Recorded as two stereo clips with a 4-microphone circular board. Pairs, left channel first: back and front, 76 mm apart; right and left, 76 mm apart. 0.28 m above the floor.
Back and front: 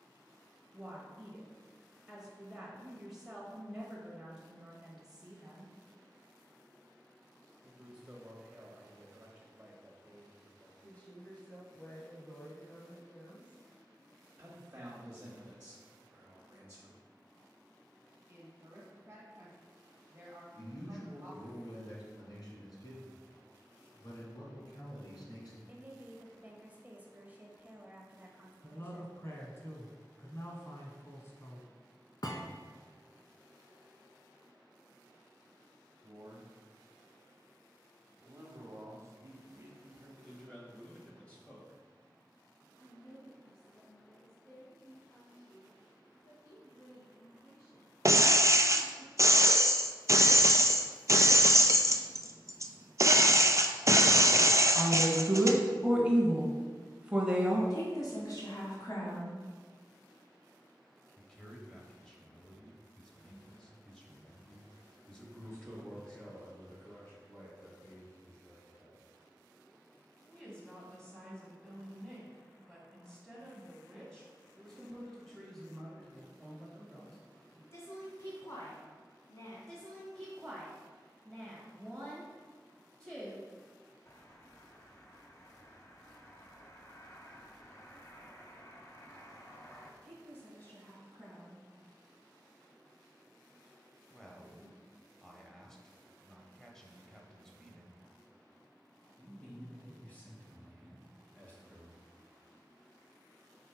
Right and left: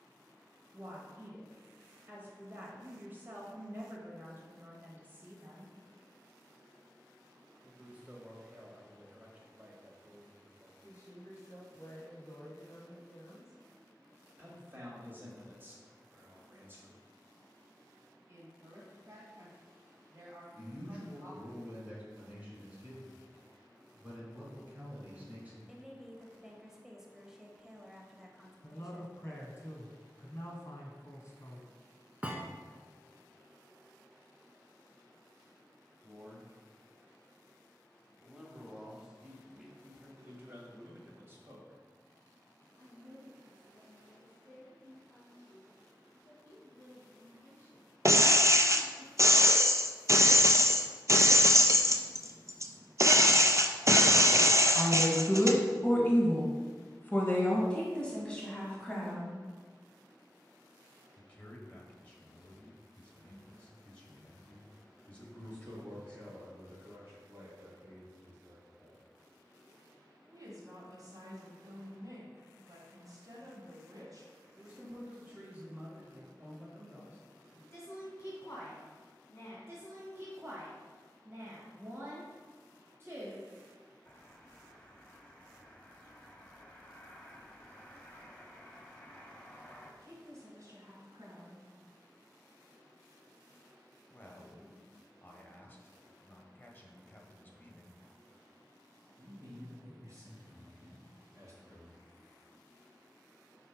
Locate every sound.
0.7 s a woman speaking: 75° left, 1.2 m
7.6 s a man speaking: 55° left, 1.0 m
10.8 s a woman speaking: 120° right, 1.4 m
14.4 s a man speaking: 60° left, 1.4 m
18.3 s a man speaking: 60° left, 1.7 m
20.6 s a man speaking: 160° left, 3 m
25.7 s a woman speaking: 20° left, 0.9 m
28.6 s a man speaking: 135° right, 1.9 m
32.2 s a thud: 160° left, 1.0 m
36.0 s a man speaking: 15° left, 1.2 m
40.2 s a man speaking: 120° left, 1.7 m
42.8 s a woman speaking: 150° right, 2 m
48.0 s breaking glass: 45° left, 0.5 m
54.8 s a woman speaking: 60° right, 1.4 m
57.7 s a woman speaking: 165° right, 1.7 m
61.2 s a man speaking: 125° right, 0.9 m
65.2 s a man speaking: 140° left, 2 m
70.3 s a woman speaking: 100° left, 2.5 m
74.6 s a man speaking: 100° left, 1.6 m
77.7 s a woman speaking: 145° right, 2.5 m
79.7 s a woman speaking: 110° left, 1.5 m
84.0 s a bird: 155° right, 1.1 m
90.0 s a woman speaking: 120° left, 1.8 m
94.1 s a man speaking: 105° right, 1.0 m
99.2 s a man speaking: 115° left, 2.5 m